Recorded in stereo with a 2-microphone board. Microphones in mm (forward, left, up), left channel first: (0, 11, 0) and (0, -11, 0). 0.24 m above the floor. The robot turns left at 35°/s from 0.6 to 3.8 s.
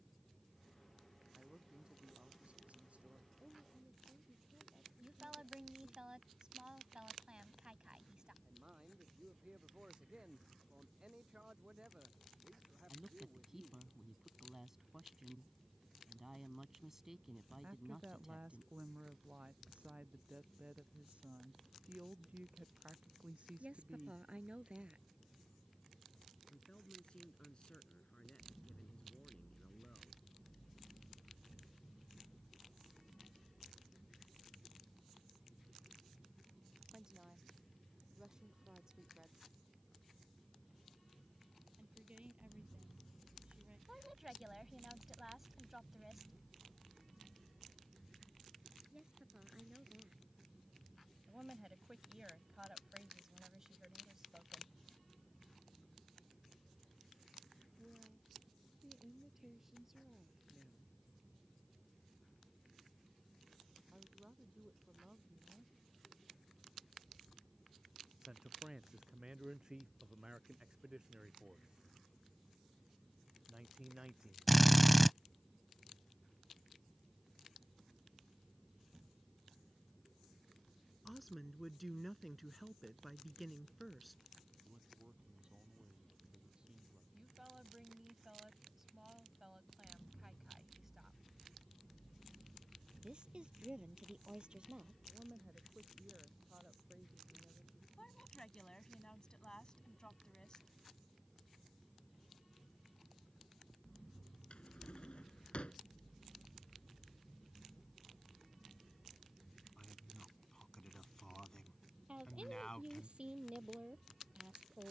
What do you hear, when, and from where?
1.4 s a man speaking: 35° right; by 3.3 s 100° right
3.4 s a woman speaking: 35° right (ahead or behind); by 6.0 s 50° right (ahead or behind)
5.0 s a woman speaking: 40° right (ahead or behind)
8.4 s a man speaking: 50° right (ahead or behind)
12.9 s a woman speaking: 25° right (ahead or behind)
17.6 s a woman speaking: 80° right
23.6 s a woman speaking: 65° right (ahead or behind)
26.5 s a man speaking: 50° left (ahead or behind)
36.9 s a woman speaking: 25° right (ahead or behind)
41.8 s a woman speaking: 60° right (ahead or behind)
43.9 s a woman speaking: 10° right (ahead or behind)
48.9 s a woman speaking: 40° right (ahead or behind)
51.3 s a woman speaking: 25° right (ahead or behind)
57.8 s a woman speaking: 10° right (ahead or behind)
63.9 s a woman speaking: 30° right (ahead or behind)
68.2 s a man speaking: 35° right (ahead or behind)
74.5 s a drill: 5° left (ahead or behind)
81.0 s a woman speaking: centre (ahead or behind)
84.6 s a man speaking: 35° right (ahead or behind)
87.1 s a woman speaking: 15° right (ahead or behind)
93.0 s a woman speaking: 45° right (ahead or behind)
95.1 s a woman speaking: 50° right (ahead or behind)
98.0 s a woman speaking: 35° left (ahead or behind)
104.5 s a drawer: 60° left (ahead or behind)
109.8 s a man speaking: 35° left (ahead or behind)
112.1 s a woman speaking: 60° right (ahead or behind)